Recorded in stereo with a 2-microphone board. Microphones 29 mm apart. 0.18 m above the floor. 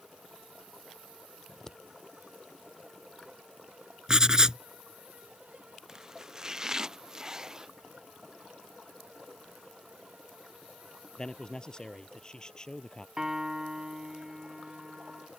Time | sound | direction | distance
1.5 | scissors | 10° left (ahead or behind) | ?
4.1 | writing | 25° right (ahead or behind) | ?
5.9 | chopping | 20° right (ahead or behind) | ?
11.2 | a man speaking | 25° left (ahead or behind) | ?
13.2 | a piano | 20° right (ahead or behind) | ?